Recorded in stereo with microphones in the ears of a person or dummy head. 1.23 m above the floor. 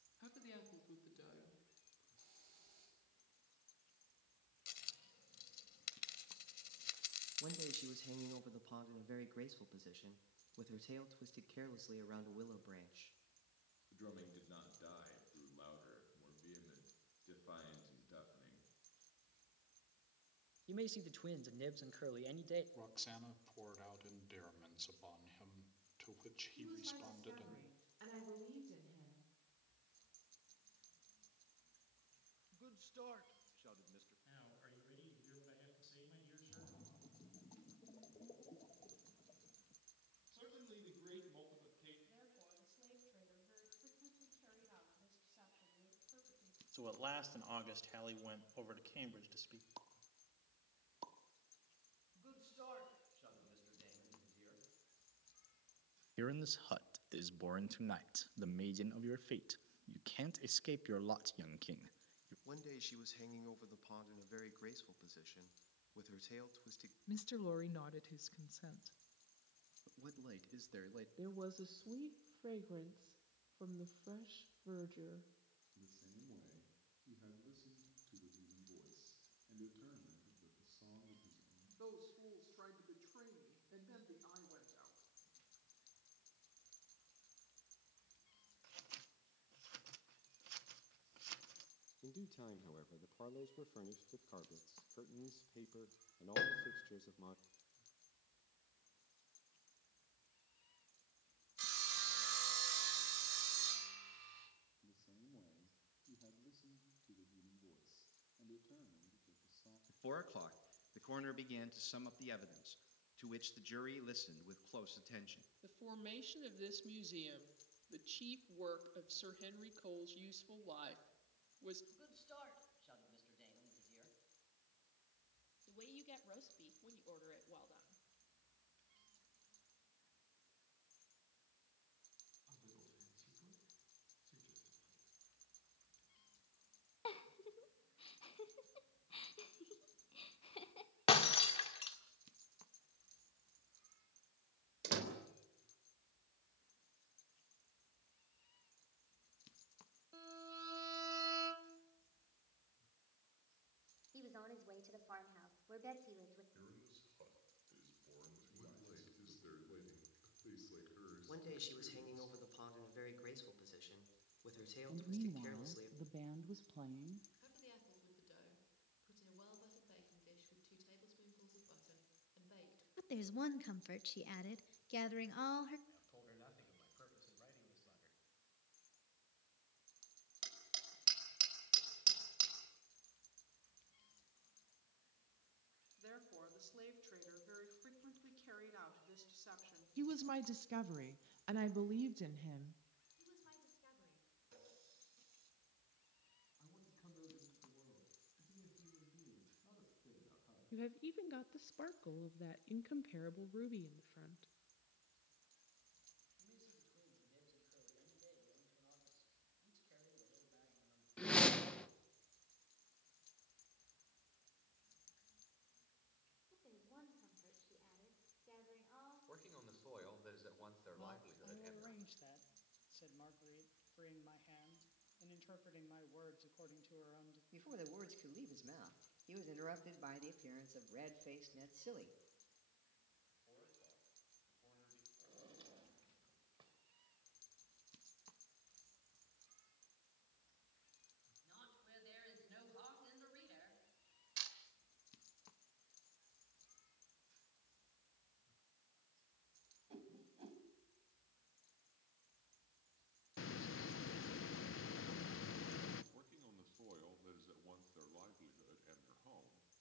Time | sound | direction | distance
0.2 | a woman speaking | 70° left (ahead or behind) | 2.5 m
2.1 | a hiss | 50° right (ahead or behind) | 8.5 m
4.7 | a dropped coin | 55° left (ahead or behind) | 1.7 m
7.4 | a man speaking | 90° right | 1.1 m
13.9 | a man speaking | 80° left | 2.5 m
20.7 | a man speaking | 65° right (ahead or behind) | 1.1 m
22.7 | a man speaking | centre (ahead or behind) | 3 m
26.6 | a woman speaking | 70° right (ahead or behind) | 4 m
32.5 | a man speaking | 55° right (ahead or behind) | 1.7 m
34.2 | a man speaking | 80° left | 6.5 m
36.5 | a splash | 30° left (ahead or behind) | 1.4 m
40.3 | a man speaking | 30° right (ahead or behind) | 7 m
42.0 | a woman speaking | 15° right (ahead or behind) | 8 m
46.7 | a man speaking | 20° right (ahead or behind) | 2 m
49.8 | a pop | 30° right (ahead or behind) | 1.2 m
52.1 | a man speaking | 50° right (ahead or behind) | 6.5 m
56.2 | a man speaking | 80° right | 0.6 m
62.5 | a man speaking | 75° left (ahead or behind) | 1.0 m
67.1 | a woman speaking | 75° left (ahead or behind) | 0.6 m
69.9 | a man speaking | 85° right | 1.3 m
71.2 | a woman speaking | 25° right (ahead or behind) | 1.0 m
75.8 | a man speaking | 65° right (ahead or behind) | 3 m
81.8 | a woman speaking | 85° right | 2.5 m
88.6 | scissors | 65° right (ahead or behind) | 0.9 m
92.0 | a man speaking | 30° left (ahead or behind) | 0.8 m
96.4 | a piano | 60° left (ahead or behind) | 0.8 m
101.6 | sawing | 75° right (ahead or behind) | 4 m
104.8 | a man speaking | 20° left (ahead or behind) | 2.5 m
109.9 | a man speaking | 75° left (ahead or behind) | 1.3 m
115.6 | a woman speaking | 40° right (ahead or behind) | 1.9 m
121.9 | a man speaking | centre (ahead or behind) | 8 m
125.7 | a woman speaking | 40° left (ahead or behind) | 2.0 m
132.5 | a man speaking | 30° right (ahead or behind) | 7 m
137.1 | a giggle | 35° left (ahead or behind) | 0.9 m
141.1 | breaking glass | 35° left (ahead or behind) | 1.6 m
144.8 | a door slam | 65° right (ahead or behind) | 3.5 m
150.1 | a violin | 20° right (ahead or behind) | 1.1 m
154.1 | a woman speaking | 15° right (ahead or behind) | 3 m
156.5 | a man speaking | 60° right (ahead or behind) | 5.5 m
158.4 | a man speaking | 85° left | 4.5 m
161.3 | a man speaking | 80° left | 3 m
164.9 | a woman speaking | 35° right (ahead or behind) | 0.9 m
167.4 | a woman speaking | 80° left | 5 m
173.0 | a woman speaking | 55° left (ahead or behind) | 0.9 m
175.9 | a man speaking | 20° left (ahead or behind) | 6 m
180.4 | hammering | 30° right (ahead or behind) | 5.5 m
186.0 | a woman speaking | 85° right | 3.5 m
190.0 | a woman speaking | 60° right (ahead or behind) | 0.7 m
193.2 | a woman speaking | 85° left | 4 m
194.5 | a running tap | 55° right (ahead or behind) | 8 m
196.6 | a man speaking | 35° left (ahead or behind) | 7.5 m
200.7 | a woman speaking | 55° left (ahead or behind) | 0.5 m
206.4 | a man speaking | 85° right | 8.5 m
211.2 | a whoosh | 5° left (ahead or behind) | 1.1 m
216.5 | a woman speaking | 10° left (ahead or behind) | 3.5 m
219.3 | a man speaking | 5° left (ahead or behind) | 4.5 m
221.0 | a man speaking | 30° left (ahead or behind) | 1.9 m
227.5 | a man speaking | 40° right (ahead or behind) | 1.8 m
233.3 | a man speaking | 35° left (ahead or behind) | 7.5 m
235.2 | a drawer | 30° right (ahead or behind) | 2.5 m
241.4 | a woman speaking | 85° right | 8.5 m
244.4 | a camera shutter | 75° right (ahead or behind) | 2 m
249.9 | a whoosh | 35° right (ahead or behind) | 2.5 m
253.4 | a hiss | 65° left (ahead or behind) | 0.7 m
256.1 | a man speaking | 45° right (ahead or behind) | 2.5 m